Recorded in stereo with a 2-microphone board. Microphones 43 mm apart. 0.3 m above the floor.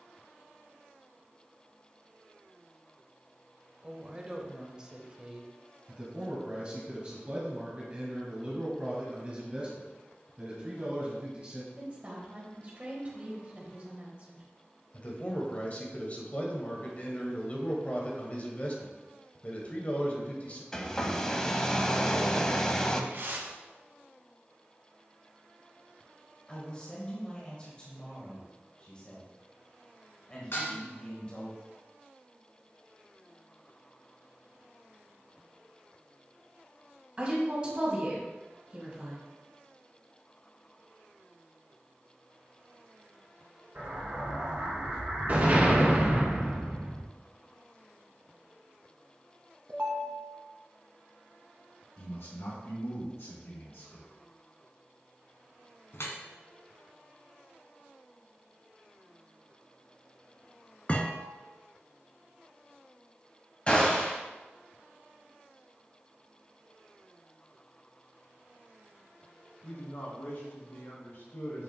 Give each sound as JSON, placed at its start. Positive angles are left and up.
{"t": 3.8, "sound": "a woman speaking", "side_deg": -20, "distance_m": 0.9}
{"t": 5.9, "sound": "a man speaking", "side_deg": -25, "distance_m": 1.7}
{"t": 11.8, "sound": "a woman speaking", "side_deg": -30, "distance_m": 1.4}
{"t": 14.9, "sound": "a man speaking", "side_deg": 35, "distance_m": 1.2}
{"t": 20.7, "sound": "a hair dryer", "side_deg": 15, "distance_m": 0.6}
{"t": 23.1, "sound": "a whoosh", "side_deg": -60, "distance_m": 1.0}
{"t": 26.5, "sound": "a man speaking", "side_deg": 25, "distance_m": 1.5}
{"t": 30.5, "sound": "dishes clattering", "side_deg": 65, "distance_m": 2.5}
{"t": 37.2, "sound": "a woman speaking", "side_deg": -25, "distance_m": 2.5}
{"t": 43.8, "sound": "an explosion", "side_deg": -40, "distance_m": 2.5}
{"t": 49.7, "sound": "a ringtone", "side_deg": -50, "distance_m": 1.4}
{"t": 52.0, "sound": "a man speaking", "side_deg": 70, "distance_m": 3.0}
{"t": 55.9, "sound": "dripping", "side_deg": 70, "distance_m": 0.9}
{"t": 60.9, "sound": "a thud", "side_deg": 30, "distance_m": 0.7}
{"t": 63.7, "sound": "a gunshot", "side_deg": 30, "distance_m": 1.5}
{"t": 69.6, "sound": "a man speaking", "side_deg": 65, "distance_m": 2.5}